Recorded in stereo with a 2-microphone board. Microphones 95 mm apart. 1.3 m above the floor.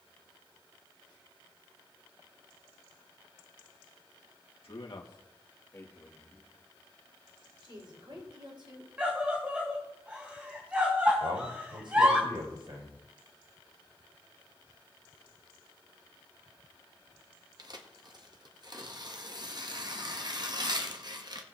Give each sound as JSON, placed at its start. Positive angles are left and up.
{"t": 4.6, "sound": "a man speaking", "side_deg": 70, "distance_m": 1.9}
{"t": 7.6, "sound": "a woman speaking", "side_deg": -60, "distance_m": 6.0}
{"t": 9.0, "sound": "a scream", "side_deg": -15, "distance_m": 1.6}
{"t": 11.2, "sound": "a man speaking", "side_deg": -60, "distance_m": 6.0}
{"t": 17.6, "sound": "tearing paper", "side_deg": -45, "distance_m": 1.1}